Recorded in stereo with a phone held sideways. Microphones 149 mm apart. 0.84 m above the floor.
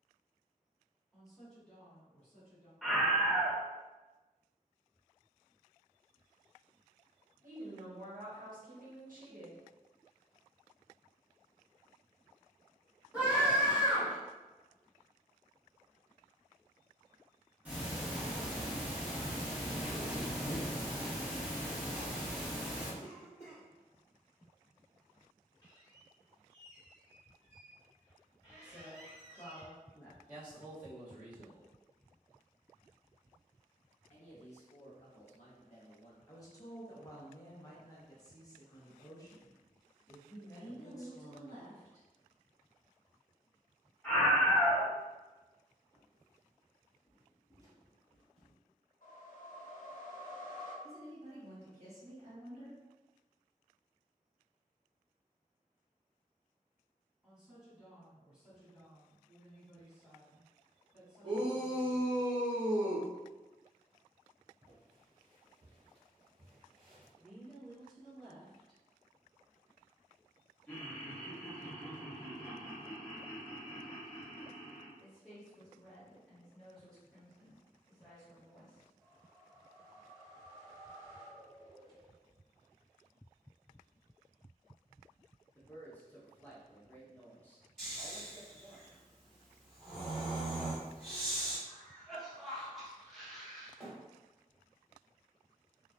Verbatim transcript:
On such a dawn, or such a dawn. He knew no more about housekeeping than she did. Yes, the whole thing was reasonable. Any of these four couples might have been the one. I was told that while man might not get seasick on the ocean, if you met a windstorm to the left. Is anybody going to kiss me, I wonder? On such a dawn, or such a dawn, would anybody sigh? Ooh! Lean a little to the left. His face was red and his nose was crimson. His eyes were moist. The birds took flight with a great noise. All except one.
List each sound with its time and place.
1.1 s a woman speaking: centre (ahead or behind), 1.0 m; by 2.7 s 20° left (ahead or behind), 1.2 m
2.8 s a scream: centre (ahead or behind), 0.5 m
7.4 s a woman speaking: 65° right (ahead or behind), 0.9 m
13.1 s a scream: 10° right (ahead or behind), 1.8 m
17.6 s ticking: 10° right (ahead or behind), 1.0 m
23.0 s a cough: 50° left (ahead or behind), 1.0 m
25.6 s a squeak: 20° left (ahead or behind), 1.4 m
28.6 s a woman speaking: 15° left (ahead or behind), 0.6 m
30.3 s a man speaking: 10° right (ahead or behind), 1.3 m
34.1 s a man speaking: 50° left (ahead or behind), 1.0 m
36.3 s a woman speaking: 20° left (ahead or behind), 0.7 m
40.5 s a woman speaking: 20° left (ahead or behind), 1.1 m
44.0 s a scream: 5° left (ahead or behind), 1.8 m
45.9 s footsteps: 30° left (ahead or behind), 1.2 m; by 48.6 s 50° right (ahead or behind), 1.2 m
49.0 s a whoosh: 60° left (ahead or behind), 0.7 m
50.8 s a woman speaking: 50° right (ahead or behind), 1.5 m
57.2 s a woman speaking: 5° right (ahead or behind), 1.7 m
61.2 s a shout: 30° right (ahead or behind), 0.8 m
64.6 s footsteps: 25° right (ahead or behind), 1.0 m; by 67.1 s 40° right (ahead or behind), 1.4 m
67.2 s a woman speaking: centre (ahead or behind), 1.1 m
70.7 s laughter: 10° left (ahead or behind), 1.4 m
75.0 s a woman speaking: 5° left (ahead or behind), 1.7 m
79.0 s a whoosh: 25° right (ahead or behind), 1.3 m
85.5 s a man speaking: 10° left (ahead or behind), 0.7 m
87.8 s snoring: centre (ahead or behind), 1.7 m
91.7 s a cough: centre (ahead or behind), 0.7 m
93.8 s a thud: 5° right (ahead or behind), 1.5 m